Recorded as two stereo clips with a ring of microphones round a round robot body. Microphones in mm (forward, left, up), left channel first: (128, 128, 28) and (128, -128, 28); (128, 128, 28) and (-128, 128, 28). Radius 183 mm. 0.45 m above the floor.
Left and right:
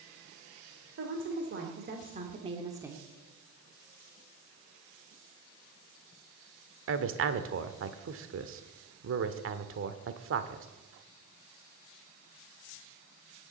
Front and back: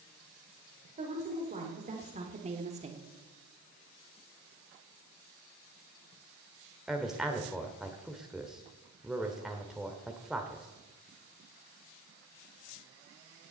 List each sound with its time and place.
1.0 s a woman speaking: 120° right, 1.9 m; by 3.0 s 170° right, 1.2 m
6.9 s a woman speaking: 90° right, 1.2 m